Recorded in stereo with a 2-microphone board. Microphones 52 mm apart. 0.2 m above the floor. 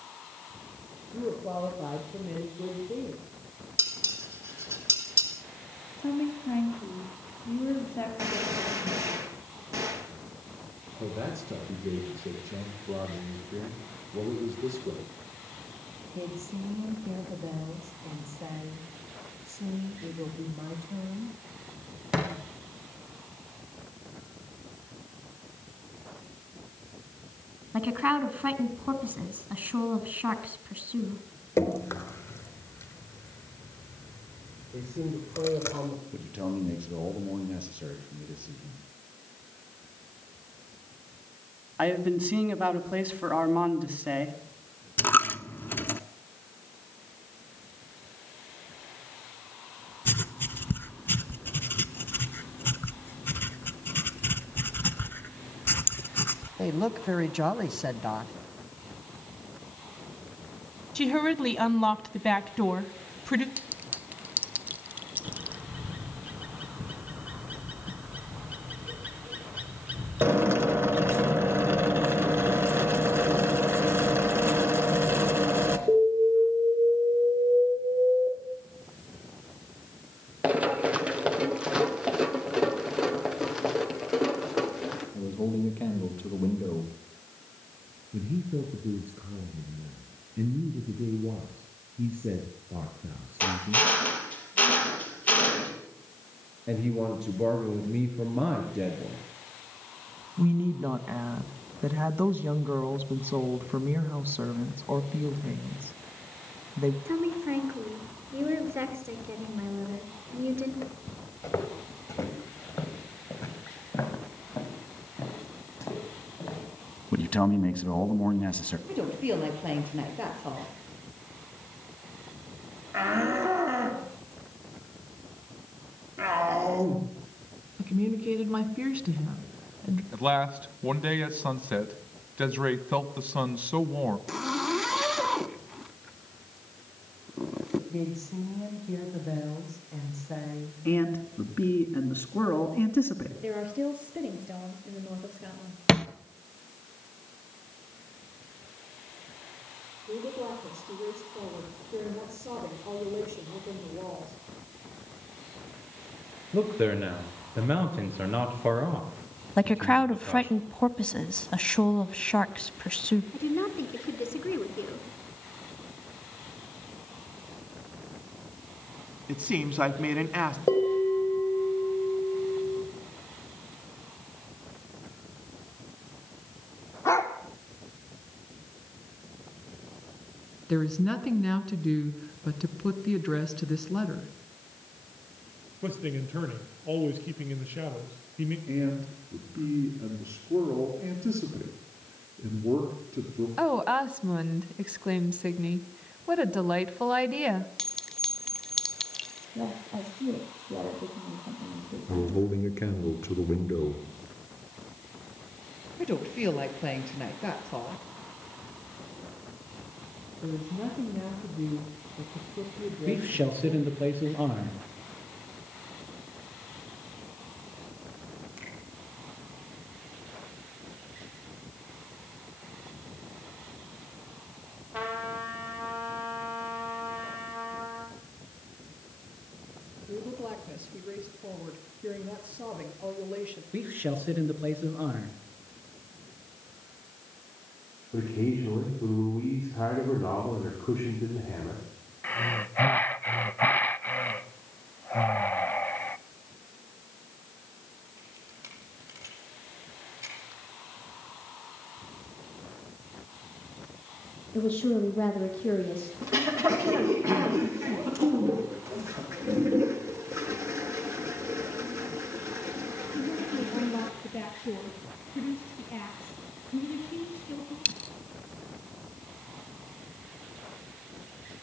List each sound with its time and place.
1.1 s a woman speaking: 25° right (ahead or behind), 5 m; by 3.2 s centre (ahead or behind), 5.5 m
3.8 s dishes clattering: 65° right (ahead or behind), 4.5 m
6.0 s a woman speaking: 50° left (ahead or behind), 6 m
8.2 s a gunshot: 75° right (ahead or behind), 3 m
11.0 s a man speaking: 70° right (ahead or behind), 8 m
16.1 s a woman speaking: 80° right, 5.5 m
22.1 s a thud: 15° right (ahead or behind), 6.5 m
27.7 s a woman speaking: 35° right (ahead or behind), 2.5 m
31.6 s dripping: 60° left (ahead or behind), 3.5 m
34.7 s a man speaking: 65° right (ahead or behind), 6 m
36.1 s a man speaking: 25° right (ahead or behind), 4 m
41.8 s a man speaking: 30° right (ahead or behind), 1.8 m
45.0 s a dropped coin: 40° left (ahead or behind), 0.8 m
50.0 s writing: 45° left (ahead or behind), 0.9 m
56.6 s a man speaking: 10° right (ahead or behind), 1.0 m
61.0 s a woman speaking: 10° left (ahead or behind), 1.1 m
63.6 s a clink: 35° right (ahead or behind), 0.7 m
65.2 s a bird: 30° right (ahead or behind), 3 m
70.2 s a drill: 50° right (ahead or behind), 2.5 m
75.9 s an alarm: 75° right (ahead or behind), 8.5 m
80.4 s running footsteps: 25° right (ahead or behind), 2.5 m; by 85.0 s 5° right (ahead or behind), 5 m
85.1 s a man speaking: 35° left (ahead or behind), 5.5 m
88.1 s a man speaking: 45° right (ahead or behind), 4 m
93.4 s a drill: 30° left (ahead or behind), 5.5 m
96.7 s a man speaking: 10° right (ahead or behind), 3 m
100.4 s a woman speaking: 40° right (ahead or behind), 1.6 m
107.0 s a woman speaking: 60° right (ahead or behind), 3.5 m
110.8 s footsteps: 70° left (ahead or behind), 3.5 m; by 116.7 s 65° left (ahead or behind), 6.5 m
117.1 s a man speaking: 25° left (ahead or behind), 1.4 m
118.9 s a woman speaking: 35° right (ahead or behind), 6 m
122.9 s a shout: 65° right (ahead or behind), 4.5 m
127.8 s a woman speaking: 25° right (ahead or behind), 2 m
130.1 s a man speaking: 30° right (ahead or behind), 1.1 m
134.3 s a zipper: 5° right (ahead or behind), 0.9 m
137.9 s a woman speaking: 5° left (ahead or behind), 9 m
140.8 s a man speaking: 45° left (ahead or behind), 2.5 m
143.4 s a woman speaking: 25° right (ahead or behind), 4.5 m
145.9 s a thud: 15° left (ahead or behind), 0.8 m
150.1 s a woman speaking: 70° right (ahead or behind), 6 m
156.5 s a man speaking: 40° right (ahead or behind), 3.5 m
159.6 s a woman speaking: 20° left (ahead or behind), 1.0 m
163.3 s a woman speaking: 55° left (ahead or behind), 2.5 m
169.3 s a man speaking: 25° right (ahead or behind), 1.3 m
170.7 s a bell: 65° left (ahead or behind), 5 m
177.1 s a dog barking: 65° left (ahead or behind), 2.5 m
180.7 s a woman speaking: 10° left (ahead or behind), 2.5 m
185.8 s a man speaking: 40° right (ahead or behind), 4 m
188.7 s a man speaking: 70° right (ahead or behind), 4.5 m
193.6 s a woman speaking: 20° right (ahead or behind), 1.2 m
197.8 s a clink: 10° left (ahead or behind), 1.2 m
199.6 s a woman speaking: 60° right (ahead or behind), 8 m
202.1 s a man speaking: 60° left (ahead or behind), 2.5 m
206.0 s a woman speaking: 20° left (ahead or behind), 3.5 m
210.4 s a woman speaking: 15° right (ahead or behind), 4.5 m
213.1 s a man speaking: 40° right (ahead or behind), 4.5 m
218.6 s a finger snap: 30° right (ahead or behind), 9 m
224.9 s a trumpet: 35° right (ahead or behind), 5 m
230.1 s a woman speaking: 30° right (ahead or behind), 5 m
233.7 s a man speaking: 40° right (ahead or behind), 3.5 m
238.1 s a man speaking: 50° left (ahead or behind), 7 m
242.2 s breathing: 40° left (ahead or behind), 0.7 m
248.2 s a camera shutter: 80° right, 7.5 m
254.5 s a woman speaking: 30° left (ahead or behind), 7 m
256.2 s throat clearing: 80° right, 9.5 m
258.2 s a toilet flushing: 65° right (ahead or behind), 3.5 m
263.1 s a woman speaking: 40° left (ahead or behind), 4 m
267.9 s a dropped coin: 30° left (ahead or behind), 0.6 m